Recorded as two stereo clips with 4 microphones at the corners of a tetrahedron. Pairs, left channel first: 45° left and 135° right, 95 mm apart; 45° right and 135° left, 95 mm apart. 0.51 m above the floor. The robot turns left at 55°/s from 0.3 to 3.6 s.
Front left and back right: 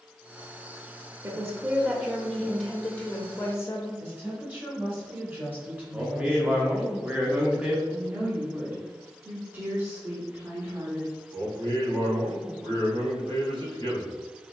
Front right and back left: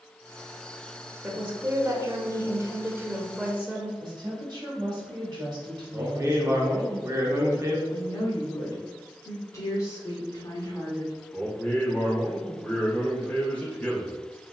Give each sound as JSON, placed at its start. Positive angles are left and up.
{"t": 1.2, "sound": "a woman speaking", "azimuth_deg": -160, "distance_m": 0.8}
{"t": 4.0, "sound": "a woman speaking", "azimuth_deg": 160, "distance_m": 1.6}
{"t": 5.9, "sound": "a man speaking", "azimuth_deg": 150, "distance_m": 0.7}
{"t": 7.9, "sound": "a woman speaking", "azimuth_deg": -75, "distance_m": 1.0}
{"t": 11.3, "sound": "a man speaking", "azimuth_deg": -120, "distance_m": 1.8}